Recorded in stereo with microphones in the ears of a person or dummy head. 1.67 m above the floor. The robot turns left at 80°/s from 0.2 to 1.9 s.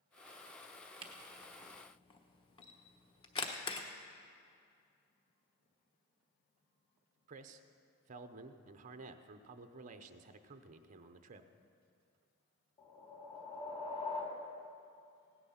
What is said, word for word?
Chris, Feldman, and Harnett from Public Relations had accompanied him on the trip.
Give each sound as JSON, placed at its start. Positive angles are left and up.
{"t": 1.0, "sound": "a camera shutter", "side_deg": -25, "distance_m": 1.0}
{"t": 7.3, "sound": "a man speaking", "side_deg": -40, "distance_m": 0.7}
{"t": 12.8, "sound": "a whoosh", "side_deg": 25, "distance_m": 1.8}